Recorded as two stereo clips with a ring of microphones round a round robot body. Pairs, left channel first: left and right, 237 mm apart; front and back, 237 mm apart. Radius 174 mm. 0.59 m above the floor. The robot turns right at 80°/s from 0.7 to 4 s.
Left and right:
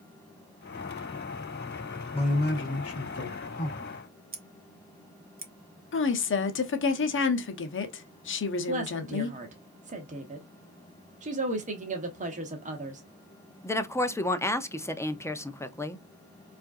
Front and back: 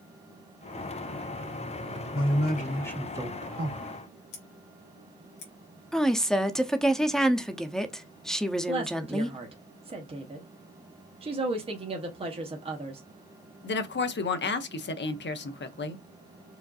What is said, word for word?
My imagination felt horrible. Try, sir, to forget it and forgive it, she resumed Bless gently. Dear heart, said David. She's always thinking of the pleasures of others. Then of course we won't ask you, said Anne Pearson quickly.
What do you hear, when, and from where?
2.1 s a man speaking: 20° left, 2 m; by 3.9 s 160° left, 2 m
4.3 s scissors: 45° right, 1.7 m
5.9 s a woman speaking: 90° left, 0.9 m
8.7 s a woman speaking: 130° right, 1.0 m
13.6 s a woman speaking: 15° left, 0.7 m